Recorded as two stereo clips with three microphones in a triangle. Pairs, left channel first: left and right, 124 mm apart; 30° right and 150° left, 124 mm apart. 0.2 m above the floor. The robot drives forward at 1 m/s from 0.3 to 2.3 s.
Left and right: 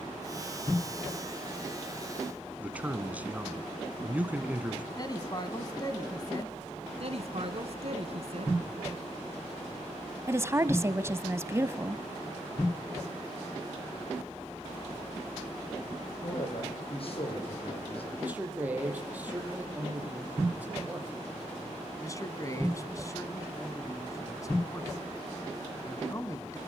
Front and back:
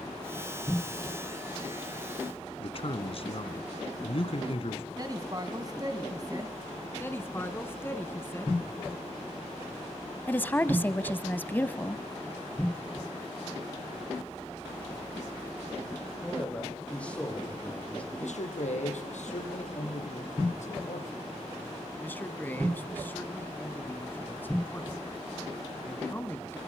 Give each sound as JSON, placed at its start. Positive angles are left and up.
{"t": 2.6, "sound": "a man speaking", "azimuth_deg": -15, "distance_m": 2.5}
{"t": 5.0, "sound": "a man speaking", "azimuth_deg": 120, "distance_m": 1.9}
{"t": 7.0, "sound": "a man speaking", "azimuth_deg": -100, "distance_m": 2.0}
{"t": 10.3, "sound": "a woman speaking", "azimuth_deg": -80, "distance_m": 1.0}
{"t": 16.2, "sound": "a man speaking", "azimuth_deg": 50, "distance_m": 10.0}
{"t": 18.2, "sound": "a man speaking", "azimuth_deg": -15, "distance_m": 6.5}
{"t": 22.0, "sound": "a man speaking", "azimuth_deg": 40, "distance_m": 2.0}